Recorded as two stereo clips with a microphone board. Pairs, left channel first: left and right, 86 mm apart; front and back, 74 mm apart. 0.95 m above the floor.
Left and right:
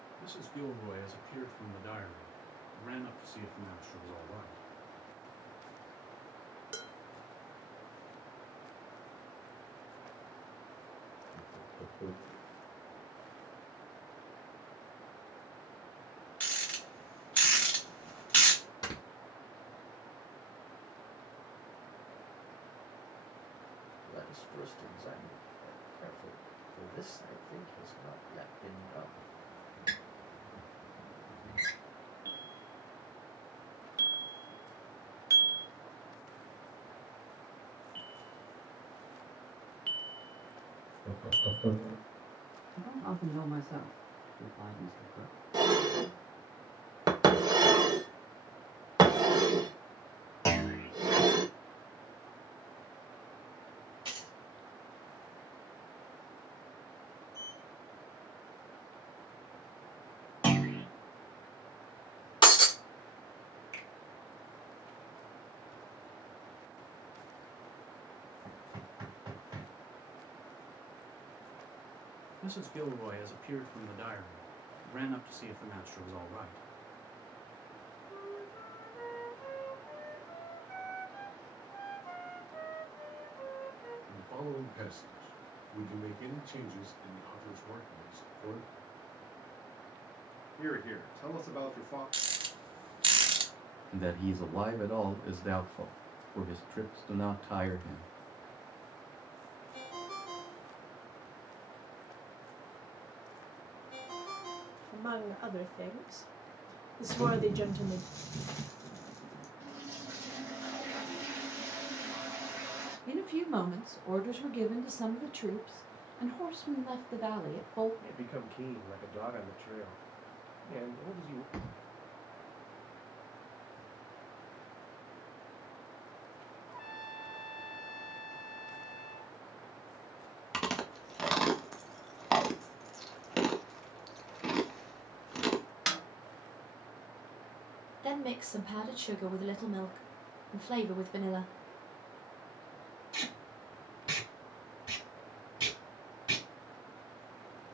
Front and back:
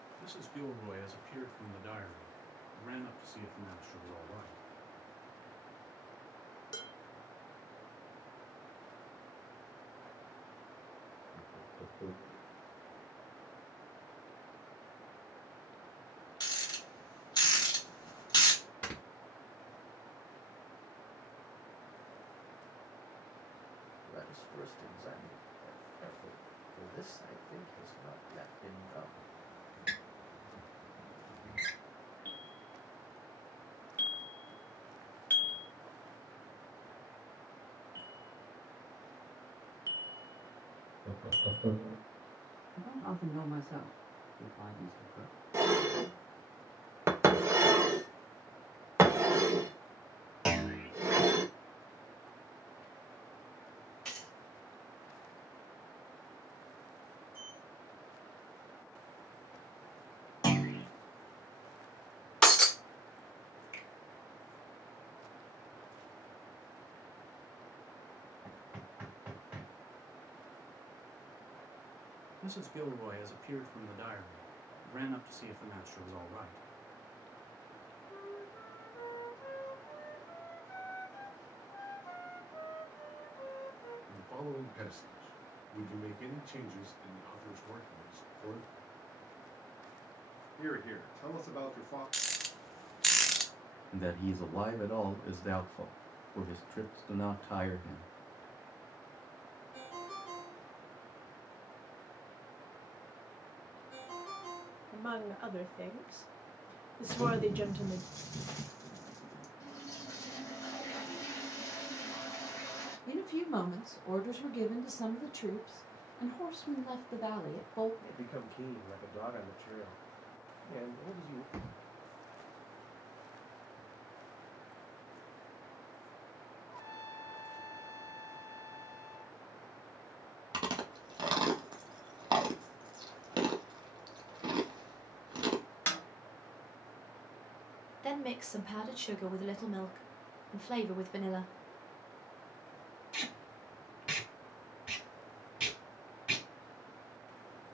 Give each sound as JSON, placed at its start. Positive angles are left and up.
{"t": 0.2, "sound": "a man speaking", "azimuth_deg": 85, "distance_m": 1.5}
{"t": 6.7, "sound": "dishes clattering", "azimuth_deg": -20, "distance_m": 0.9}
{"t": 11.3, "sound": "laughter", "azimuth_deg": 60, "distance_m": 0.7}
{"t": 16.4, "sound": "a rattle", "azimuth_deg": 20, "distance_m": 1.1}
{"t": 18.8, "sound": "snoring", "azimuth_deg": 65, "distance_m": 1.4}
{"t": 24.1, "sound": "a man speaking", "azimuth_deg": 70, "distance_m": 1.5}
{"t": 29.2, "sound": "a squeak", "azimuth_deg": -110, "distance_m": 2.0}
{"t": 32.2, "sound": "a bell", "azimuth_deg": -55, "distance_m": 0.6}
{"t": 38.0, "sound": "a bell", "azimuth_deg": 165, "distance_m": 0.5}
{"t": 41.0, "sound": "laughter", "azimuth_deg": -170, "distance_m": 1.1}
{"t": 42.8, "sound": "a man speaking", "azimuth_deg": -130, "distance_m": 1.6}
{"t": 45.5, "sound": "dishes clattering", "azimuth_deg": -125, "distance_m": 0.5}
{"t": 50.5, "sound": "a clunk", "azimuth_deg": 105, "distance_m": 1.0}
{"t": 54.0, "sound": "keys jangling", "azimuth_deg": -80, "distance_m": 1.2}
{"t": 57.3, "sound": "a sliding door", "azimuth_deg": -130, "distance_m": 1.6}
{"t": 60.4, "sound": "a clunk", "azimuth_deg": 20, "distance_m": 1.2}
{"t": 62.4, "sound": "breaking glass", "azimuth_deg": 80, "distance_m": 1.0}
{"t": 63.7, "sound": "a finger snap", "azimuth_deg": -130, "distance_m": 1.7}
{"t": 68.4, "sound": "knocking", "azimuth_deg": -115, "distance_m": 1.7}
{"t": 72.4, "sound": "a man speaking", "azimuth_deg": -145, "distance_m": 0.7}
{"t": 78.1, "sound": "a flute", "azimuth_deg": 30, "distance_m": 1.7}
{"t": 84.1, "sound": "a man speaking", "azimuth_deg": -105, "distance_m": 1.4}
{"t": 90.6, "sound": "a man speaking", "azimuth_deg": 35, "distance_m": 1.3}
{"t": 92.1, "sound": "a rattle", "azimuth_deg": -85, "distance_m": 0.5}
{"t": 93.9, "sound": "a man speaking", "azimuth_deg": -35, "distance_m": 0.8}
{"t": 99.7, "sound": "a ringtone", "azimuth_deg": -110, "distance_m": 1.5}
{"t": 104.9, "sound": "a woman speaking", "azimuth_deg": -115, "distance_m": 0.7}
{"t": 107.0, "sound": "an explosion", "azimuth_deg": 40, "distance_m": 0.8}
{"t": 109.6, "sound": "a toilet flushing", "azimuth_deg": -35, "distance_m": 1.1}
{"t": 113.1, "sound": "a woman speaking", "azimuth_deg": -25, "distance_m": 0.8}
{"t": 118.0, "sound": "a man speaking", "azimuth_deg": -25, "distance_m": 0.6}
{"t": 121.5, "sound": "a thud", "azimuth_deg": -160, "distance_m": 1.0}
{"t": 126.7, "sound": "a trumpet", "azimuth_deg": -5, "distance_m": 0.7}
{"t": 130.5, "sound": "chewing", "azimuth_deg": 175, "distance_m": 0.5}
{"t": 135.9, "sound": "a snare drum", "azimuth_deg": 0, "distance_m": 0.8}
{"t": 138.0, "sound": "a woman speaking", "azimuth_deg": -80, "distance_m": 1.0}
{"t": 143.1, "sound": "tape being pulled", "azimuth_deg": -110, "distance_m": 2.0}